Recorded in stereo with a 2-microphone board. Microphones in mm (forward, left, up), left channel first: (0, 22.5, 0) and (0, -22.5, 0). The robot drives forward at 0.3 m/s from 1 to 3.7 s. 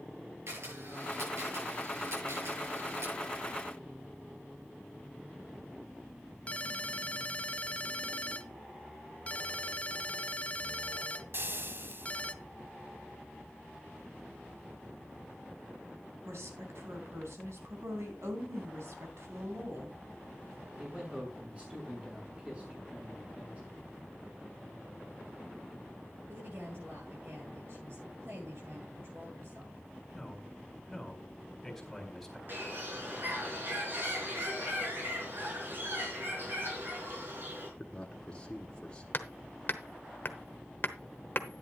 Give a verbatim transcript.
Respect for a person is probably only respect for the law. He went over and stooping down, kissed her on the face. He began to laugh again, and she was plainly trying to control herself. No, no, exclaimed Miss Becker. Could not proceed for some.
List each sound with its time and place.
0.5 s a camera shutter: 65° right (ahead or behind), 8.5 m; by 3.1 s 70° right (ahead or behind), 8.5 m
6.5 s a ringtone: 30° left (ahead or behind), 0.5 m
11.3 s frying: 50° right (ahead or behind), 1.1 m
16.2 s a woman speaking: 70° right (ahead or behind), 3.5 m
20.7 s a man speaking: 25° right (ahead or behind), 7.5 m
26.3 s a woman speaking: 55° right (ahead or behind), 9.5 m
30.1 s a man speaking: 5° left (ahead or behind), 4 m
32.5 s a bird: 45° right (ahead or behind), 5 m
37.8 s a man speaking: 20° left (ahead or behind), 1.4 m
39.1 s hammering: 45° left (ahead or behind), 0.9 m